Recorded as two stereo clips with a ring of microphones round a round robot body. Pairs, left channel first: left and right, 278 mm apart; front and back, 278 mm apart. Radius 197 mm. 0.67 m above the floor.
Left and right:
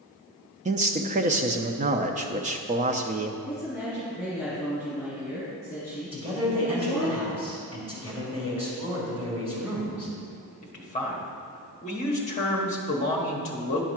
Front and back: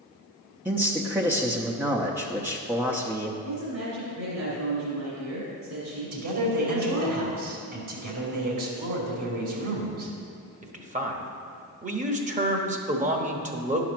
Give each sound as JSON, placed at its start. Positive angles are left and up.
{"t": 0.7, "sound": "a man speaking", "azimuth_deg": -105, "distance_m": 0.5}
{"t": 3.5, "sound": "a woman speaking", "azimuth_deg": 160, "distance_m": 3.0}
{"t": 6.1, "sound": "a man speaking", "azimuth_deg": -175, "distance_m": 3.0}
{"t": 10.6, "sound": "a man speaking", "azimuth_deg": 135, "distance_m": 1.1}